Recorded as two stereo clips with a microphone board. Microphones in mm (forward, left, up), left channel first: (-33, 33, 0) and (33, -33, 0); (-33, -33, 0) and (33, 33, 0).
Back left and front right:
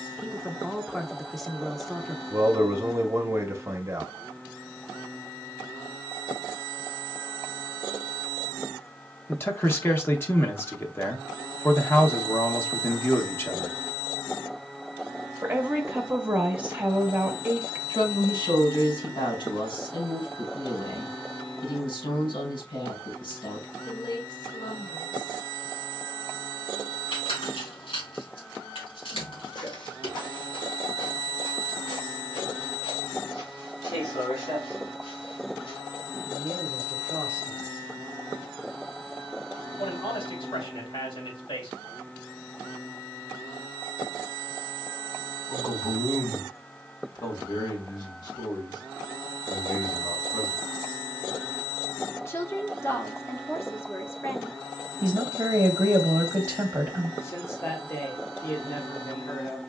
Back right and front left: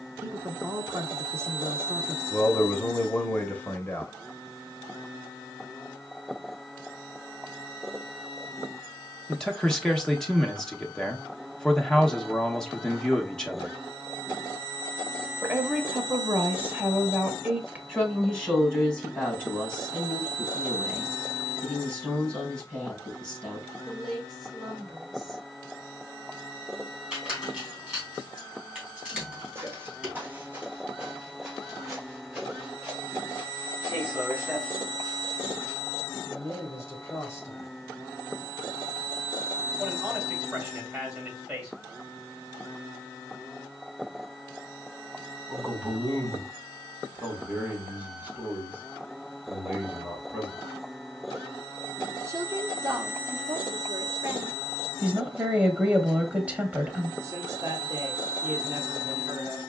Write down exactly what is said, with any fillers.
People from all parts of the fishing world thought that... Well, there was only one way to find out. It took her scarcely two minutes to get there, for the houses were almost within view of each other. For every cup of rice, have about eight trembling shoulders. He bowed to us and moved quickly away, hitting the stones on his path with his stout. The lake slumbers. Hey, slower steps. What an honest expression it has in its face. Uncle Balloon tells very amusing stories when ladies are not present. Children, dogs, and horses were his friends. He's not very agreeable or good-tempered. Um. Since that day, he had never been heard of.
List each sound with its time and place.
0.2 s a woman speaking: 50° left, 0.8 m
2.3 s a man speaking: 80° right, 0.8 m
9.3 s a man speaking: 150° left, 0.8 m
15.4 s a woman speaking: 5° left, 0.9 m
17.9 s a woman speaking: 150° left, 3.5 m
23.9 s a woman speaking: 140° left, 1.7 m
27.1 s a squeak: 130° left, 3 m
29.6 s footsteps: 105° left, 1.1 m; by 35.8 s 140° left, 4 m
36.3 s a man speaking: 105° right, 1.3 m
39.8 s a man speaking: 135° left, 3 m
45.5 s a man speaking: 115° left, 2 m
52.2 s a woman speaking: 85° left, 0.9 m
55.0 s a woman speaking: 20° right, 0.8 m
57.2 s a man speaking: 85° left, 1.1 m